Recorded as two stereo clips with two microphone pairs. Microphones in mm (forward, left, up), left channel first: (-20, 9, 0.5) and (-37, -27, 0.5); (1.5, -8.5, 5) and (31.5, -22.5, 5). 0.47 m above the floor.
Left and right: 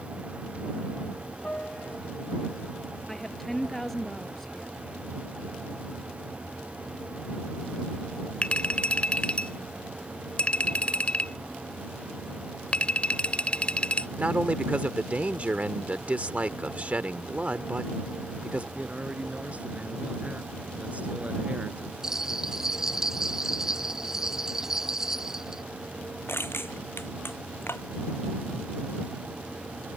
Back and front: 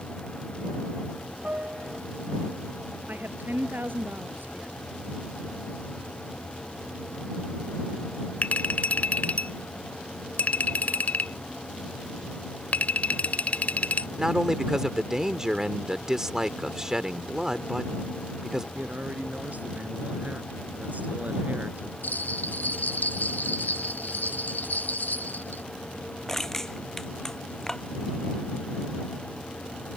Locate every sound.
1.4 s a piano: 15° left
3.1 s a woman speaking: 15° right
8.4 s a clink: 120° left
14.2 s a man speaking: 90° right
18.8 s a man speaking: 60° right
22.0 s a bell: 170° left
26.3 s crushing: 75° left